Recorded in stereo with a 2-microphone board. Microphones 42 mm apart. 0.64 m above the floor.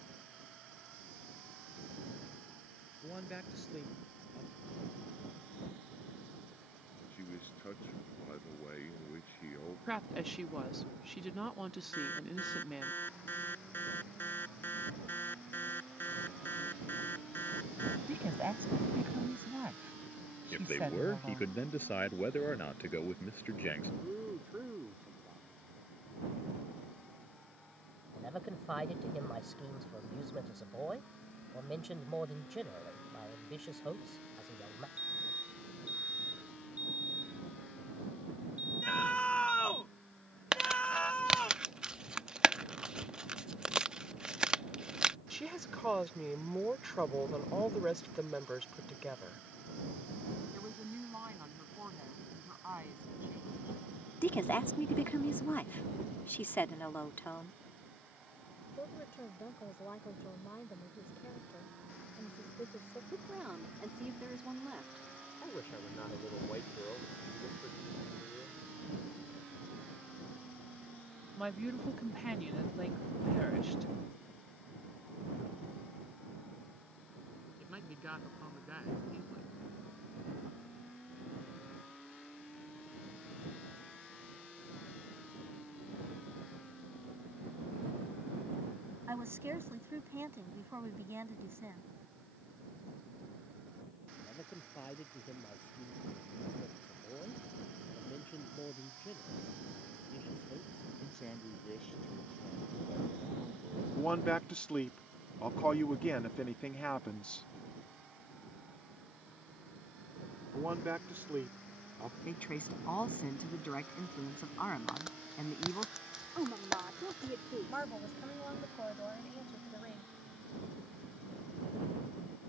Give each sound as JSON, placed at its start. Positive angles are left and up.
{"t": 3.0, "sound": "a man speaking", "side_deg": 0}
{"t": 7.1, "sound": "a man speaking", "side_deg": 50}
{"t": 9.9, "sound": "a woman speaking", "side_deg": -5}
{"t": 11.9, "sound": "an alarm", "side_deg": 55}
{"t": 18.1, "sound": "a woman speaking", "side_deg": -50}
{"t": 20.5, "sound": "a man speaking", "side_deg": 50}
{"t": 24.0, "sound": "a man speaking", "side_deg": -45}
{"t": 28.2, "sound": "a man speaking", "side_deg": 0}
{"t": 35.0, "sound": "a fire alarm", "side_deg": -30}
{"t": 38.8, "sound": "a scream", "side_deg": 30}
{"t": 40.5, "sound": "crumpling", "side_deg": -20}
{"t": 45.3, "sound": "a woman speaking", "side_deg": -10}
{"t": 50.5, "sound": "a woman speaking", "side_deg": -55}
{"t": 54.2, "sound": "a woman speaking", "side_deg": 50}
{"t": 58.8, "sound": "a woman speaking", "side_deg": 65}
{"t": 63.1, "sound": "a woman speaking", "side_deg": -25}
{"t": 65.4, "sound": "a man speaking", "side_deg": 65}
{"t": 71.4, "sound": "a woman speaking", "side_deg": -5}
{"t": 77.6, "sound": "a man speaking", "side_deg": -35}
{"t": 89.1, "sound": "a woman speaking", "side_deg": -75}
{"t": 94.2, "sound": "a man speaking", "side_deg": 45}
{"t": 101.0, "sound": "a man speaking", "side_deg": 15}
{"t": 104.0, "sound": "a man speaking", "side_deg": 30}
{"t": 110.5, "sound": "a man speaking", "side_deg": -55}
{"t": 112.2, "sound": "a man speaking", "side_deg": 35}
{"t": 114.9, "sound": "crumpling", "side_deg": -15}
{"t": 116.3, "sound": "a woman speaking", "side_deg": -60}
{"t": 117.7, "sound": "a woman speaking", "side_deg": 0}